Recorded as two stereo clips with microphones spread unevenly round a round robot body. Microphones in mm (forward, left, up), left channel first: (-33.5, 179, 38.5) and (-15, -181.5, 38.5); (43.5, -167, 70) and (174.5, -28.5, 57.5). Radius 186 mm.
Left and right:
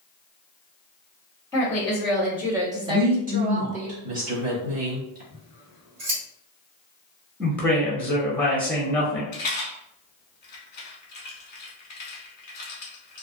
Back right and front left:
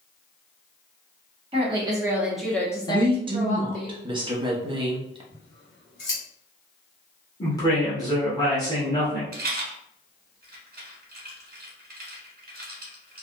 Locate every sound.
1.5 s a woman speaking: 15° left, 1.0 m; by 3.9 s 150° right, 1.1 m
2.9 s a woman speaking: 20° right, 1.2 m
5.3 s scissors: 115° right, 1.6 m
7.4 s a woman speaking: 175° left, 0.9 m
9.3 s a rattle: 35° left, 1.2 m